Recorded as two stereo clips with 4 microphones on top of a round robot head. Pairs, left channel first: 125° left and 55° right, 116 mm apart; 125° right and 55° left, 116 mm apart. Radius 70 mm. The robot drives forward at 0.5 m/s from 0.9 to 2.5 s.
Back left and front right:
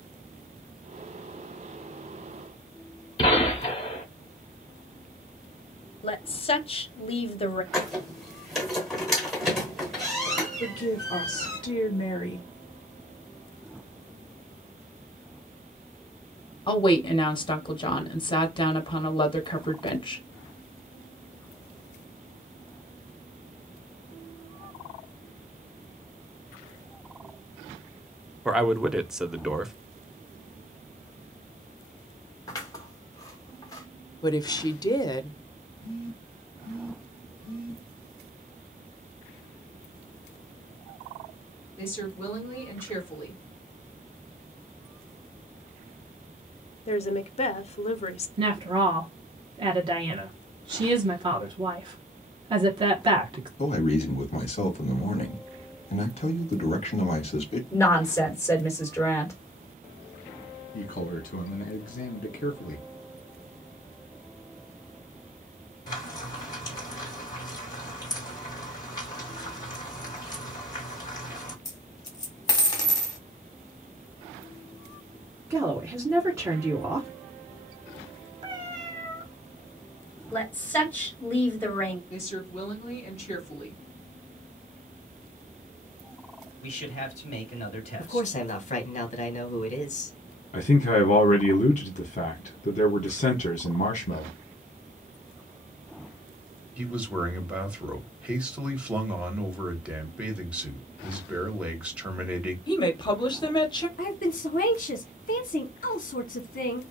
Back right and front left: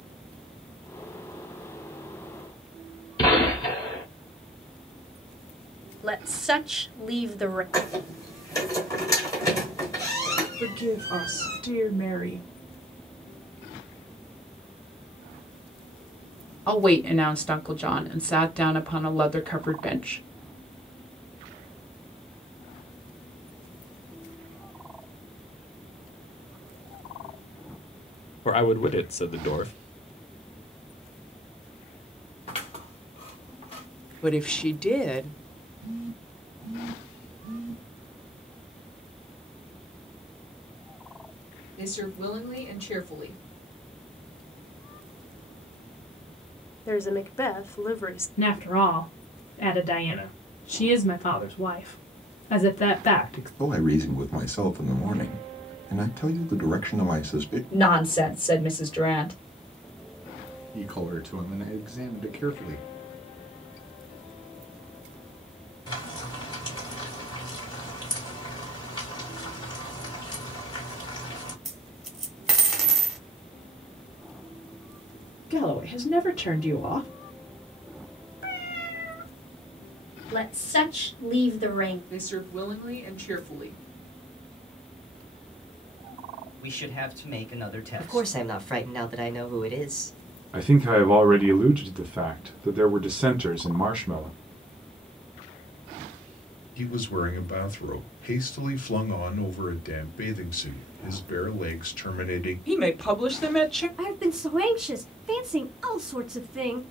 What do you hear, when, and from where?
3.2 s a gunshot: straight behind, 1.0 m
6.0 s a woman speaking: 140° left, 0.7 m
7.7 s a squeak: 145° right, 0.9 m
10.6 s a woman speaking: straight behind, 1.3 m
16.7 s a woman speaking: 155° left, 0.8 m
28.4 s a man speaking: 135° right, 0.5 m
32.5 s scissors: 170° right, 1.1 m
34.2 s a woman speaking: 155° left, 0.5 m
35.8 s a phone buzzing: 175° left, 1.9 m
41.8 s a woman speaking: 160° right, 1.7 m
46.9 s a woman speaking: 165° left, 0.5 m
48.4 s a woman speaking: 100° right, 1.0 m
53.6 s a man speaking: 160° left, 1.5 m
57.7 s a woman speaking: 170° right, 2 m
60.7 s a man speaking: 140° left, 0.9 m
65.9 s frying: 175° right, 2 m
71.7 s a dropped coin: 140° left, 1.0 m
75.5 s a woman speaking: 115° right, 1.5 m
78.4 s a cat meowing: 110° right, 1.6 m
80.3 s a woman speaking: 160° right, 2 m
82.1 s a woman speaking: 160° left, 1.7 m
86.6 s a man speaking: 165° left, 1.8 m
88.0 s a man speaking: 150° left, 1.1 m
90.5 s a man speaking: 135° left, 0.8 m
96.8 s a man speaking: 135° right, 1.0 m
102.7 s a woman speaking: 150° left, 0.7 m
104.0 s a woman speaking: 140° left, 1.0 m